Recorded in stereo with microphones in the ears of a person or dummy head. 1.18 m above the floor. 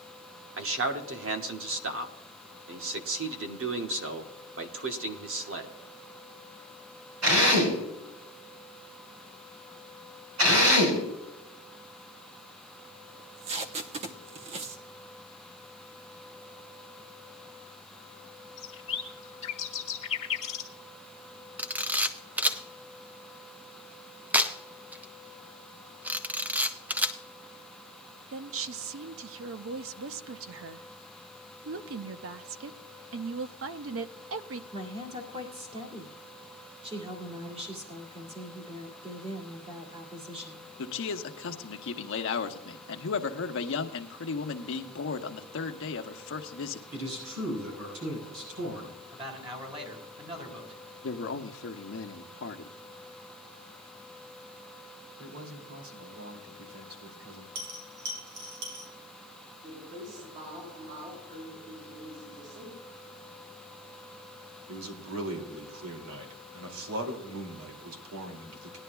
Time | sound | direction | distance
0.6 | a man speaking | 60° right (ahead or behind) | 1.1 m
7.2 | a drill | 75° right (ahead or behind) | 5 m
13.2 | tape being pulled | 35° right (ahead or behind) | 0.8 m
18.6 | a bird | 40° left (ahead or behind) | 1.4 m
21.6 | a camera shutter | 5° right (ahead or behind) | 0.6 m
28.3 | a woman speaking | 65° right (ahead or behind) | 0.6 m
34.7 | a woman speaking | 25° right (ahead or behind) | 2 m
40.8 | a man speaking | 70° left (ahead or behind) | 1.0 m
46.9 | a man speaking | 90° right | 5 m
49.1 | a man speaking | 30° right (ahead or behind) | 3.5 m
51.0 | a man speaking | 65° left (ahead or behind) | 0.8 m
55.2 | a man speaking | 70° right (ahead or behind) | 2.5 m
57.5 | a dropped coin | 80° right | 5 m
59.6 | a woman speaking | 50° right (ahead or behind) | 5.5 m
64.7 | a man speaking | 85° right | 2.5 m